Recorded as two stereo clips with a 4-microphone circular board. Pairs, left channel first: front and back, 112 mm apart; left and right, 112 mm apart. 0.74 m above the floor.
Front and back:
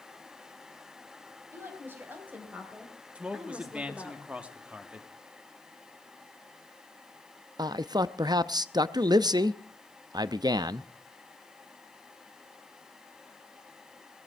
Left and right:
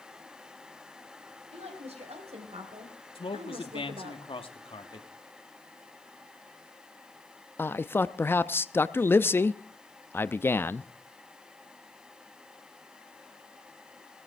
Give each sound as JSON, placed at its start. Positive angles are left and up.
{"t": 1.5, "sound": "a woman speaking", "azimuth_deg": -110, "distance_m": 5.0}
{"t": 3.1, "sound": "a man speaking", "azimuth_deg": 100, "distance_m": 1.6}
{"t": 7.6, "sound": "a man speaking", "azimuth_deg": 150, "distance_m": 0.6}